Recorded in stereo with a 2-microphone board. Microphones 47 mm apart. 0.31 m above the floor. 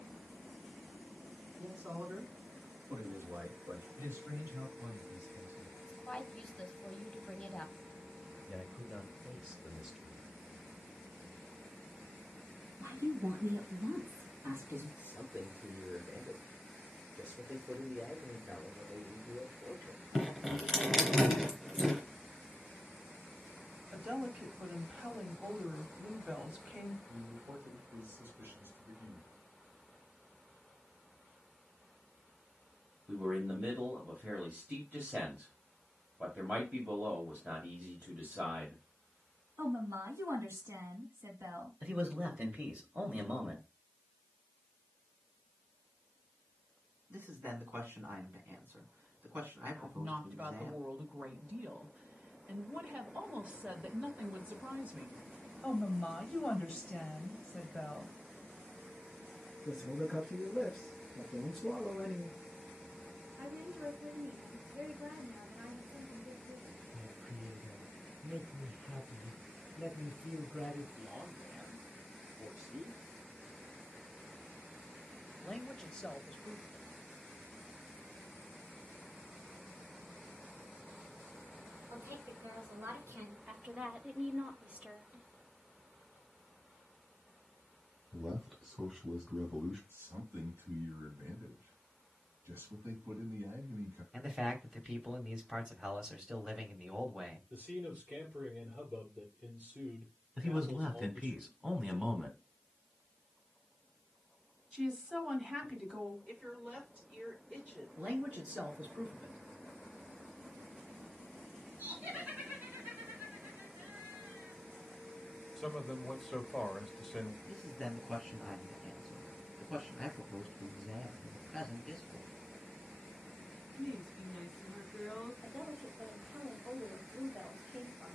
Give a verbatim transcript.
Yes, Oliver? Put in his wife, but it is strange how funny these things are. It's quite useless for you to bring it up. Yet I could not face the mystery. Why do you want me at once? Asked his something to your advantage. Just what they put in the agony column when they redo a fortune. A delicate but impelling odor of bluebells came. He reported his suspicions to the demon. We were in the middle of a fairly steep descent. What there might be below was not easy to decide. Oh, Mamma, you understand, said Belle. But he was left in peace, only a moment. This is then the question I am to answer. The question I propose to examine. Knocked about the world a great deal, and would have almost said that nothing would surprise me. Oh, Mamma, you understand, said Belle. Just hold the cup to your lips, but don't swallow any. I've enjoyed living here. I'm very glad now that I have something good to do. My Creator, make me happy. Let me feel gratitude. Beyond man, foresee. Language itself is proof. We'll take the girls a lot of can. After that, it need not be stirred. Left socialist revolution. Something to your advantage. Just what they put in the agony cup. And the fact that the people in these parts of Hellas are still living in the old way. The scene of scampering and hubbub that ensued. But he was left in peace, only a moment. She is so unhappy to go. If your left ear itches. Language itself is proof of it. Some of them went so far as to send. This is then the question I am to answer. The question I propose to examine in the present discourse. Please be nice to her, girls. A delicate but impelling odor of bluebells came from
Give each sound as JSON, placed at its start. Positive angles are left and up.
{"t": 1.6, "sound": "a man speaking", "side_deg": -30, "distance_m": 3.5}
{"t": 4.0, "sound": "a man speaking", "side_deg": -55, "distance_m": 3.5}
{"t": 5.8, "sound": "a woman speaking", "side_deg": 15, "distance_m": 1.3}
{"t": 8.5, "sound": "a man speaking", "side_deg": -10, "distance_m": 1.7}
{"t": 12.8, "sound": "a woman speaking", "side_deg": -55, "distance_m": 1.7}
{"t": 15.0, "sound": "a man speaking", "side_deg": -30, "distance_m": 5.0}
{"t": 20.1, "sound": "dripping", "side_deg": -5, "distance_m": 3.0}
{"t": 23.9, "sound": "a woman speaking", "side_deg": -20, "distance_m": 1.9}
{"t": 27.1, "sound": "a man speaking", "side_deg": -50, "distance_m": 2.5}
{"t": 33.1, "sound": "a man speaking", "side_deg": -30, "distance_m": 1.9}
{"t": 39.6, "sound": "a woman speaking", "side_deg": -65, "distance_m": 2.5}
{"t": 41.8, "sound": "a man speaking", "side_deg": -30, "distance_m": 1.4}
{"t": 47.1, "sound": "a man speaking", "side_deg": -50, "distance_m": 2.5}
{"t": 49.8, "sound": "a woman speaking", "side_deg": -35, "distance_m": 1.1}
{"t": 55.6, "sound": "a woman speaking", "side_deg": 10, "distance_m": 1.5}
{"t": 59.6, "sound": "a man speaking", "side_deg": 0, "distance_m": 4.0}
{"t": 63.4, "sound": "a woman speaking", "side_deg": -25, "distance_m": 4.5}
{"t": 66.9, "sound": "a man speaking", "side_deg": -10, "distance_m": 3.0}
{"t": 71.0, "sound": "a man speaking", "side_deg": -10, "distance_m": 4.0}
{"t": 75.4, "sound": "a man speaking", "side_deg": 20, "distance_m": 1.0}
{"t": 81.9, "sound": "a woman speaking", "side_deg": -55, "distance_m": 3.5}
{"t": 83.5, "sound": "a woman speaking", "side_deg": -25, "distance_m": 0.9}
{"t": 88.1, "sound": "a man speaking", "side_deg": -10, "distance_m": 2.5}
{"t": 89.9, "sound": "a man speaking", "side_deg": -60, "distance_m": 3.5}
{"t": 94.1, "sound": "a man speaking", "side_deg": -15, "distance_m": 1.6}
{"t": 97.5, "sound": "a man speaking", "side_deg": -30, "distance_m": 5.0}
{"t": 100.4, "sound": "a man speaking", "side_deg": -15, "distance_m": 2.0}
{"t": 104.7, "sound": "a woman speaking", "side_deg": -20, "distance_m": 2.5}
{"t": 106.3, "sound": "a woman speaking", "side_deg": -20, "distance_m": 4.5}
{"t": 108.0, "sound": "a man speaking", "side_deg": -30, "distance_m": 3.0}
{"t": 111.8, "sound": "laughter", "side_deg": -40, "distance_m": 4.0}
{"t": 115.6, "sound": "a man speaking", "side_deg": 5, "distance_m": 1.2}
{"t": 117.5, "sound": "a man speaking", "side_deg": 10, "distance_m": 3.0}
{"t": 123.8, "sound": "a woman speaking", "side_deg": 5, "distance_m": 3.0}
{"t": 125.4, "sound": "a woman speaking", "side_deg": -20, "distance_m": 1.3}